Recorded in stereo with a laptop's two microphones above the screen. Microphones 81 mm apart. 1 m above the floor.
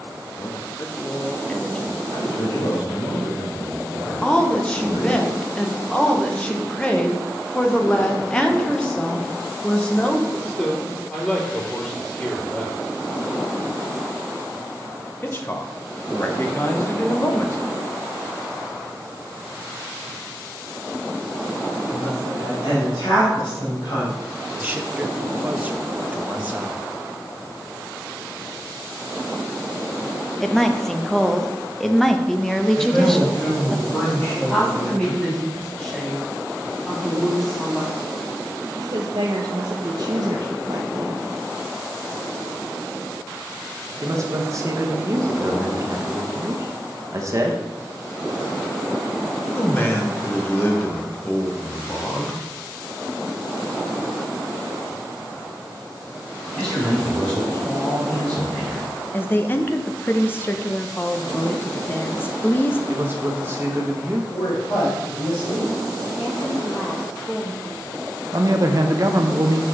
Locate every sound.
0.4 s a man speaking: 55° left (ahead or behind), 0.9 m; by 2.0 s 5° left (ahead or behind), 1.5 m
2.1 s a man speaking: 75° left (ahead or behind), 2 m
4.2 s a woman speaking: 15° left (ahead or behind), 0.7 m
10.3 s a man speaking: 20° left (ahead or behind), 3 m
15.2 s a man speaking: 30° left (ahead or behind), 0.8 m
21.8 s a woman speaking: 70° left (ahead or behind), 3 m
24.6 s a man speaking: 20° right (ahead or behind), 0.7 m
30.4 s a woman speaking: 5° left (ahead or behind), 0.8 m
32.8 s a man speaking: 35° left (ahead or behind), 1.9 m
34.5 s a woman speaking: 15° left (ahead or behind), 2.5 m
38.8 s a woman speaking: 55° right (ahead or behind), 0.6 m
44.0 s a man speaking: 40° right (ahead or behind), 0.8 m
49.5 s a man speaking: 25° left (ahead or behind), 0.9 m
56.5 s a man speaking: 25° left (ahead or behind), 4 m
59.1 s a woman speaking: 25° left (ahead or behind), 0.7 m
62.9 s a man speaking: 25° right (ahead or behind), 0.9 m
64.3 s a man speaking: 75° left (ahead or behind), 3.5 m
66.2 s a woman speaking: 20° left (ahead or behind), 1.2 m
68.3 s a man speaking: 45° right (ahead or behind), 0.6 m